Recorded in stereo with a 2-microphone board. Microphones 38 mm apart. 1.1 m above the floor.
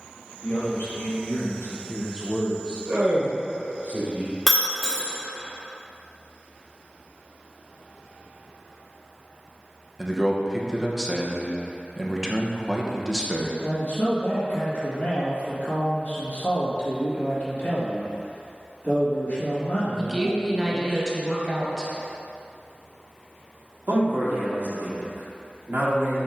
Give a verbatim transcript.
The others came here to hear his words. Uh, said he. And the girl picked it up sadly and returned quite in despair. Now, it's no bad country now for calmness and solitude, I can tell you, though there's no mind. Give me an idea to work out. One word, not only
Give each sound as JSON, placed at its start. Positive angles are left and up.
{"t": 0.4, "sound": "a man speaking", "side_deg": 80, "distance_m": 1.6}
{"t": 2.9, "sound": "a man speaking", "side_deg": -60, "distance_m": 1.3}
{"t": 4.5, "sound": "breaking glass", "side_deg": 0, "distance_m": 1.8}
{"t": 10.0, "sound": "a man speaking", "side_deg": -15, "distance_m": 0.9}
{"t": 13.6, "sound": "a man speaking", "side_deg": 40, "distance_m": 2.0}
{"t": 20.0, "sound": "a woman speaking", "side_deg": -5, "distance_m": 0.9}
{"t": 23.9, "sound": "a man speaking", "side_deg": -65, "distance_m": 1.7}